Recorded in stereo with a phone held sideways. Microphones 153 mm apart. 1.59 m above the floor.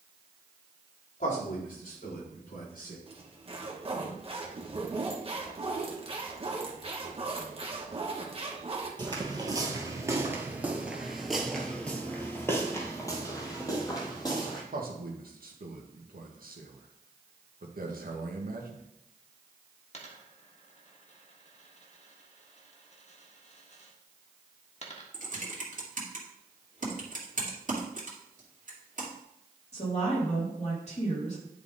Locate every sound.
1.2 s a man speaking: 60° left (ahead or behind), 4 m; by 3.0 s 70° left (ahead or behind), 6 m
3.1 s a zipper: 40° right (ahead or behind), 1.4 m
9.0 s footsteps: 30° right (ahead or behind), 1.9 m; by 14.6 s 30° left (ahead or behind), 3 m
14.7 s a man speaking: 70° right (ahead or behind), 1.5 m
19.9 s a dropped coin: 50° left (ahead or behind), 1.4 m
25.1 s typing on a keyboard: 60° right (ahead or behind), 1.9 m
29.7 s a woman speaking: 45° left (ahead or behind), 3 m